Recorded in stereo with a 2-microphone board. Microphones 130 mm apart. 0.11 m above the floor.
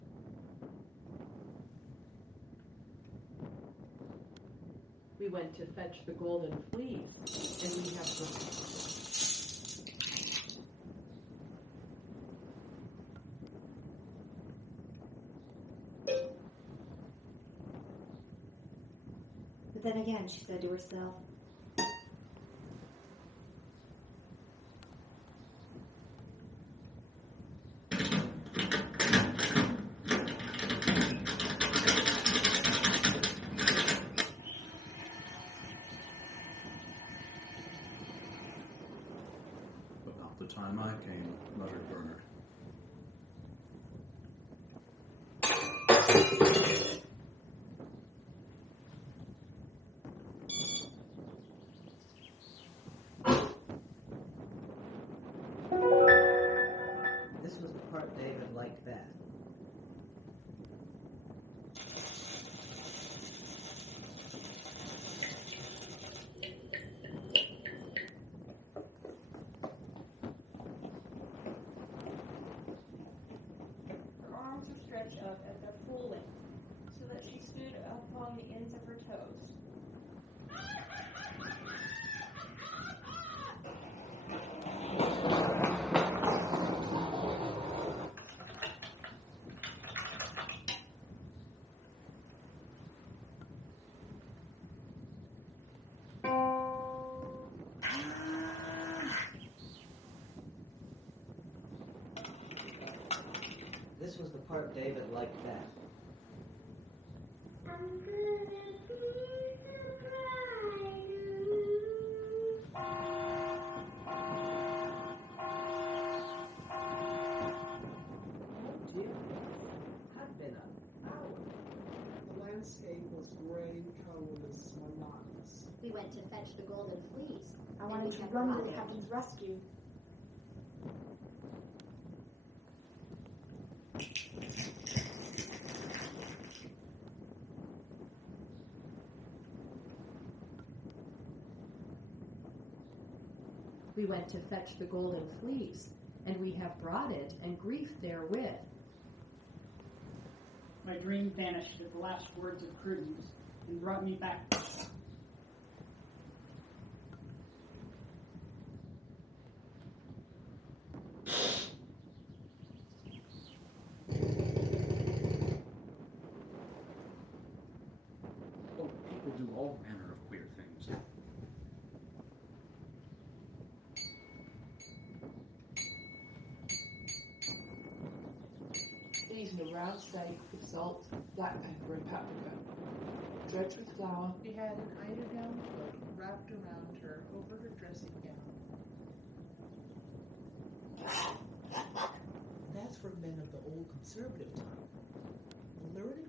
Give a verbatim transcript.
We went to fetch the golden fleece, and we have But then again, she said to herself, about the time I came, muttered Bernard. David liked that. Her arms were stretched up at their full length, so that she stood upon the ends of her toes. This was the part David liked that. I'm gonna be Oh dear, I've been an hour. The landscape was gray, colorless, monotonous. We went to fetch the golden fleece. I wanted to run to the captain's rescue. We went to fetch the golden fleece, and we have brought it, and grief therewith. My dream vanished at the last words of Prudence, and brought me back. Oh, people do all manner of queer things. Season a round steak with salt, black pepper and paprika. Dredge with flour. She had an eiderdown cloak wrapped around her over her dressing gown. That's for men of the old conservative type. The learned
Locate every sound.
5.2 s a woman speaking: 10° right (ahead or behind), 1.2 m
7.3 s a dropped coin: 5° left (ahead or behind), 1.2 m
9.9 s crumpling: 30° right (ahead or behind), 1.0 m
16.1 s a cowbell: 15° left (ahead or behind), 1.7 m
19.7 s a woman speaking: 45° left (ahead or behind), 2.5 m
21.8 s a guitar: 5° left (ahead or behind), 3 m
27.9 s a rattle: 10° right (ahead or behind), 0.6 m
34.3 s a blender: 20° right (ahead or behind), 2 m
40.1 s a man speaking: 25° left (ahead or behind), 1.1 m
45.4 s breaking glass: 15° left (ahead or behind), 1.4 m
50.5 s an alarm: 55° left (ahead or behind), 1.8 m
53.2 s a thud: 15° left (ahead or behind), 3 m
55.7 s a piano: 70° right (ahead or behind), 1.3 m
57.4 s a man speaking: 25° left (ahead or behind), 1.2 m
61.8 s frying: 50° left (ahead or behind), 1.4 m
65.2 s dripping: 45° right (ahead or behind), 0.7 m
68.5 s footsteps: 10° left (ahead or behind), 1.6 m; by 74.0 s 60° left (ahead or behind), 2.0 m
74.2 s a woman speaking: 15° left (ahead or behind), 3 m
80.5 s laughter: 10° left (ahead or behind), 2 m
83.6 s running footsteps: 90° left, 1.6 m; by 88.1 s 50° right (ahead or behind), 2 m
88.2 s typing on a keyboard: 20° right (ahead or behind), 1.2 m
90.7 s a snare drum: 35° left (ahead or behind), 1.2 m
96.2 s a guitar: 15° left (ahead or behind), 2.5 m
97.8 s a blender: 25° left (ahead or behind), 3 m
102.2 s a dropped coin: 60° left (ahead or behind), 0.6 m
104.0 s a man speaking: centre (ahead or behind), 3 m
107.7 s singing: 15° right (ahead or behind), 0.6 m
112.7 s a buzzer: 25° left (ahead or behind), 2.5 m
118.5 s a man speaking: 40° left (ahead or behind), 1.6 m
122.3 s a woman speaking: 5° left (ahead or behind), 2 m
125.8 s a woman speaking: 30° right (ahead or behind), 1.3 m
127.8 s a woman speaking: 20° right (ahead or behind), 1.4 m
134.0 s crushing: 60° right (ahead or behind), 1.5 m
144.0 s a woman speaking: 30° left (ahead or behind), 1.2 m
150.8 s a man speaking: 35° left (ahead or behind), 2.0 m
154.5 s writing: 60° right (ahead or behind), 0.7 m
161.3 s breathing: 15° right (ahead or behind), 0.9 m
164.1 s a drill: 40° right (ahead or behind), 1.4 m
168.8 s a man speaking: 5° right (ahead or behind), 1.2 m
170.9 s a bird: 20° left (ahead or behind), 1.3 m
174.0 s a clink: 20° right (ahead or behind), 2 m
179.3 s a woman speaking: 30° right (ahead or behind), 2 m
184.4 s a woman speaking: 5° left (ahead or behind), 1.5 m
191.0 s writing: 75° left (ahead or behind), 0.9 m
192.7 s a woman speaking: centre (ahead or behind), 1.4 m